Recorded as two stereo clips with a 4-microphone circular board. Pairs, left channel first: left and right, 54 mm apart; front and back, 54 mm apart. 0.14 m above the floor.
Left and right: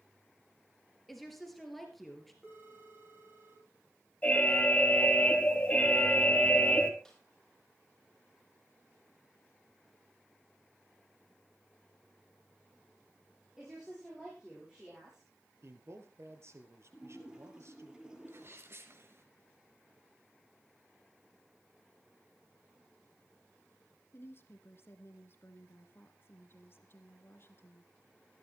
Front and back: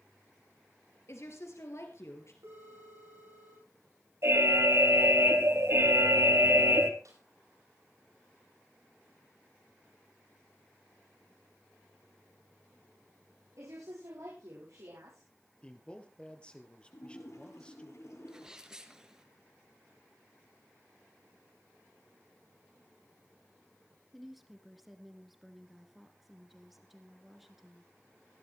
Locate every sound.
1.1 s a woman speaking: straight ahead, 3 m
2.4 s a phone ringing: 175° right, 8 m
4.2 s an alarm: 150° left, 2.5 m
7.0 s a snare drum: 170° left, 8 m
13.6 s a woman speaking: 170° right, 7.5 m
15.6 s a man speaking: 70° right, 2.5 m
16.9 s a splash: 20° right, 3 m
18.3 s a sneeze: 105° right, 2.5 m
24.1 s a woman speaking: 90° left, 1.9 m